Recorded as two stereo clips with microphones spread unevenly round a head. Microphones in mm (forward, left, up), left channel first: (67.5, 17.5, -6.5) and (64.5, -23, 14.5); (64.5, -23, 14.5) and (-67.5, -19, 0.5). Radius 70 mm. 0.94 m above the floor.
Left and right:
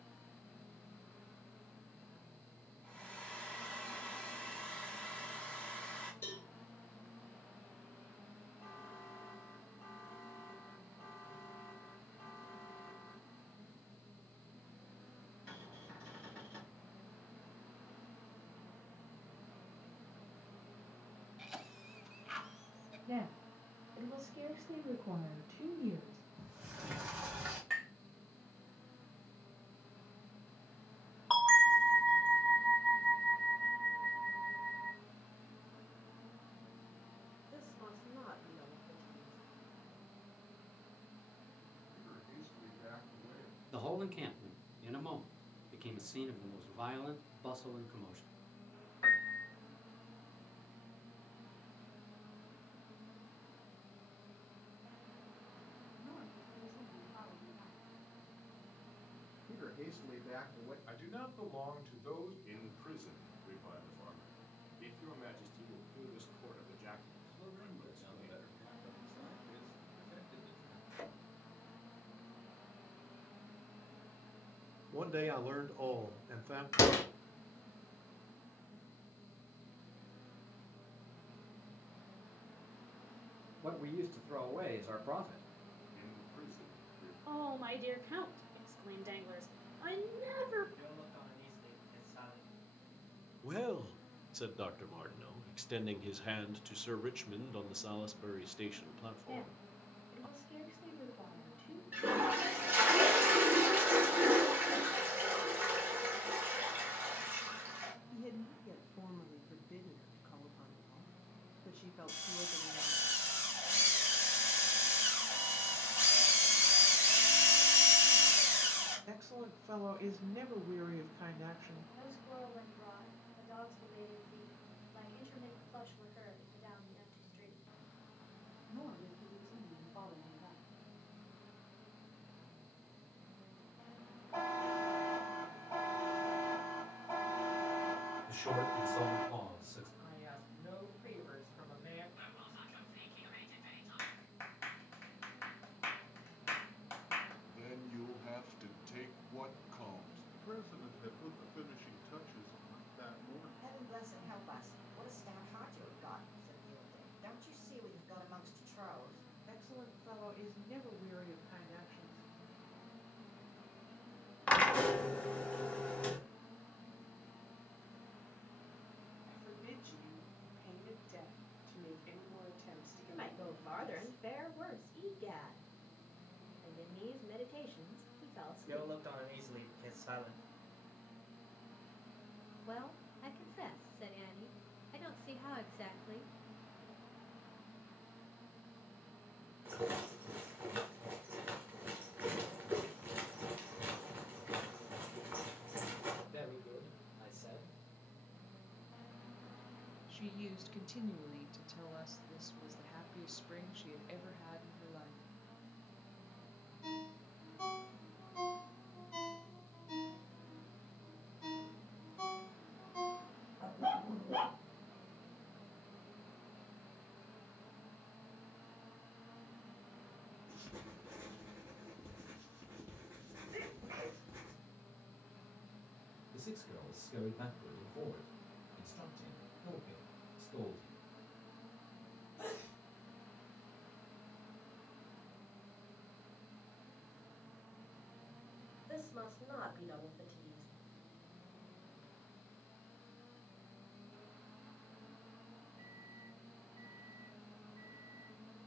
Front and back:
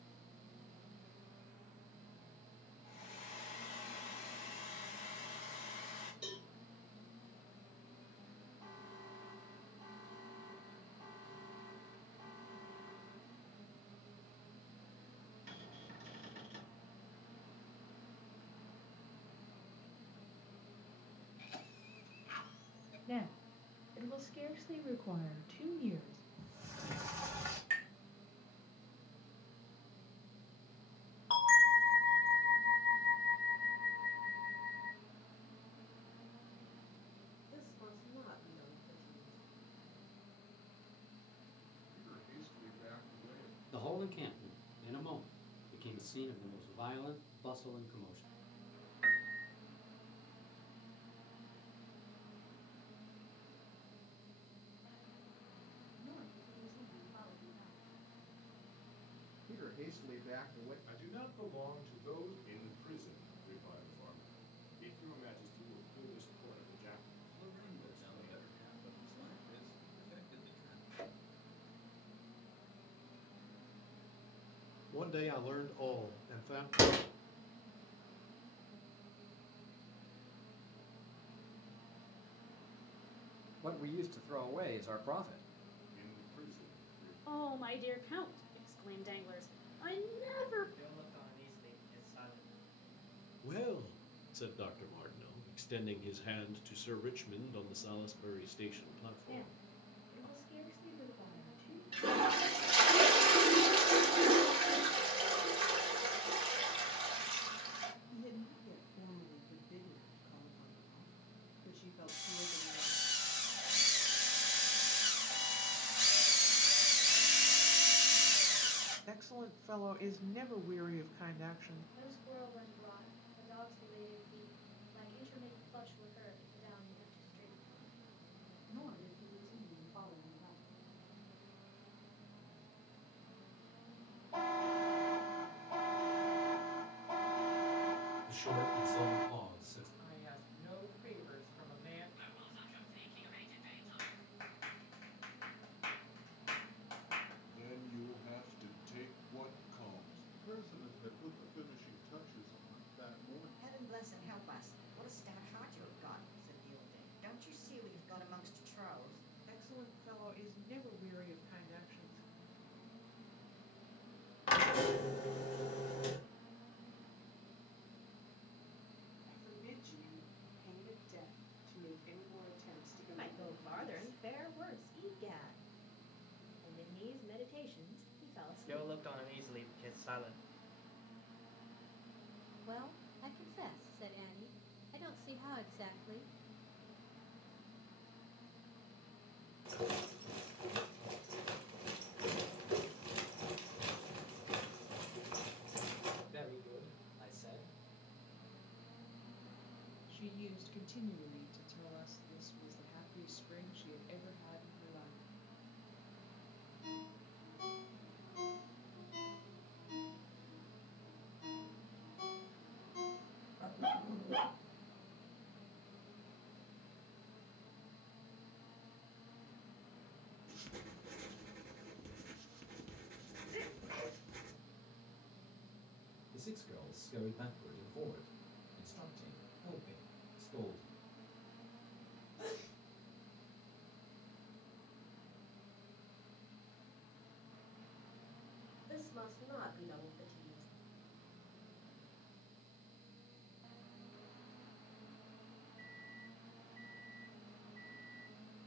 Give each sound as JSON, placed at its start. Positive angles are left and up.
{"t": 2.8, "sound": "a hair dryer", "azimuth_deg": 40, "distance_m": 1.6}
{"t": 6.2, "sound": "a cowbell", "azimuth_deg": 95, "distance_m": 2.5}
{"t": 8.6, "sound": "a buzzer", "azimuth_deg": 115, "distance_m": 2.0}
{"t": 15.5, "sound": "a cupboard door", "azimuth_deg": 145, "distance_m": 1.3}
{"t": 21.4, "sound": "a cough", "azimuth_deg": 0, "distance_m": 1.2}
{"t": 23.1, "sound": "a woman speaking", "azimuth_deg": -95, "distance_m": 0.7}
{"t": 26.4, "sound": "a sliding door", "azimuth_deg": 160, "distance_m": 0.9}
{"t": 27.7, "sound": "tapping", "azimuth_deg": 155, "distance_m": 1.1}
{"t": 31.3, "sound": "a bell", "azimuth_deg": 10, "distance_m": 1.2}
{"t": 37.5, "sound": "a woman speaking", "azimuth_deg": 50, "distance_m": 1.1}
{"t": 41.9, "sound": "a man speaking", "azimuth_deg": 140, "distance_m": 2.5}
{"t": 43.7, "sound": "a man speaking", "azimuth_deg": 15, "distance_m": 0.9}
{"t": 49.0, "sound": "a piano", "azimuth_deg": 150, "distance_m": 1.0}
{"t": 56.0, "sound": "a woman speaking", "azimuth_deg": 140, "distance_m": 3.0}
{"t": 59.5, "sound": "a man speaking", "azimuth_deg": 155, "distance_m": 0.8}
{"t": 60.9, "sound": "a man speaking", "azimuth_deg": 40, "distance_m": 1.7}
{"t": 62.4, "sound": "a man speaking", "azimuth_deg": 30, "distance_m": 1.5}
{"t": 67.4, "sound": "a man speaking", "azimuth_deg": 150, "distance_m": 1.3}
{"t": 70.9, "sound": "a thud", "azimuth_deg": 85, "distance_m": 2.5}
{"t": 74.9, "sound": "a man speaking", "azimuth_deg": -40, "distance_m": 0.6}
{"t": 76.7, "sound": "a door slam", "azimuth_deg": 105, "distance_m": 0.6}
{"t": 83.6, "sound": "a man speaking", "azimuth_deg": -150, "distance_m": 0.6}
{"t": 85.9, "sound": "a man speaking", "azimuth_deg": 75, "distance_m": 1.4}
{"t": 87.3, "sound": "a woman speaking", "azimuth_deg": -70, "distance_m": 0.5}
{"t": 90.8, "sound": "a man speaking", "azimuth_deg": 125, "distance_m": 2.5}
{"t": 93.4, "sound": "a man speaking", "azimuth_deg": 0, "distance_m": 0.7}
{"t": 99.3, "sound": "a woman speaking", "azimuth_deg": 35, "distance_m": 1.7}
{"t": 101.9, "sound": "a toilet flushing", "azimuth_deg": -130, "distance_m": 0.7}
{"t": 108.1, "sound": "a woman speaking", "azimuth_deg": 40, "distance_m": 0.6}
{"t": 112.1, "sound": "a drill", "azimuth_deg": 85, "distance_m": 3.0}
{"t": 119.1, "sound": "a woman speaking", "azimuth_deg": -125, "distance_m": 0.6}
{"t": 122.0, "sound": "a woman speaking", "azimuth_deg": 80, "distance_m": 2.5}
{"t": 128.7, "sound": "a woman speaking", "azimuth_deg": 105, "distance_m": 2.0}
{"t": 134.3, "sound": "a buzzer", "azimuth_deg": 115, "distance_m": 2.5}
{"t": 138.3, "sound": "a man speaking", "azimuth_deg": 135, "distance_m": 2.5}
{"t": 140.0, "sound": "a woman speaking", "azimuth_deg": 85, "distance_m": 3.0}
{"t": 142.2, "sound": "whispering", "azimuth_deg": 80, "distance_m": 3.0}
{"t": 144.0, "sound": "a clap", "azimuth_deg": 65, "distance_m": 1.4}
{"t": 147.4, "sound": "a man speaking", "azimuth_deg": 40, "distance_m": 1.1}
{"t": 150.3, "sound": "a man speaking", "azimuth_deg": 65, "distance_m": 0.7}
{"t": 153.6, "sound": "a man speaking", "azimuth_deg": -165, "distance_m": 1.2}
{"t": 159.5, "sound": "a woman speaking", "azimuth_deg": 150, "distance_m": 1.2}
{"t": 164.5, "sound": "a drill", "azimuth_deg": 50, "distance_m": 1.1}
{"t": 169.3, "sound": "a woman speaking", "azimuth_deg": 75, "distance_m": 2.0}
{"t": 173.1, "sound": "a woman speaking", "azimuth_deg": 95, "distance_m": 1.3}
{"t": 178.7, "sound": "a man speaking", "azimuth_deg": -115, "distance_m": 0.8}
{"t": 182.7, "sound": "a woman speaking", "azimuth_deg": 120, "distance_m": 0.6}
{"t": 189.7, "sound": "a rattle", "azimuth_deg": -130, "distance_m": 1.3}
{"t": 196.3, "sound": "a man speaking", "azimuth_deg": 125, "distance_m": 2.5}
{"t": 200.1, "sound": "a woman speaking", "azimuth_deg": 40, "distance_m": 0.6}
{"t": 206.8, "sound": "a ringtone", "azimuth_deg": 15, "distance_m": 1.4}
{"t": 213.6, "sound": "a dog barking", "azimuth_deg": 155, "distance_m": 1.2}
{"t": 220.5, "sound": "writing", "azimuth_deg": -175, "distance_m": 0.8}
{"t": 223.5, "sound": "a sneeze", "azimuth_deg": -125, "distance_m": 0.9}
{"t": 226.3, "sound": "a man speaking", "azimuth_deg": 100, "distance_m": 2.0}
{"t": 232.4, "sound": "a sneeze", "azimuth_deg": 60, "distance_m": 2.0}
{"t": 238.9, "sound": "a woman speaking", "azimuth_deg": 80, "distance_m": 3.0}
{"t": 245.8, "sound": "a microwave", "azimuth_deg": 140, "distance_m": 1.2}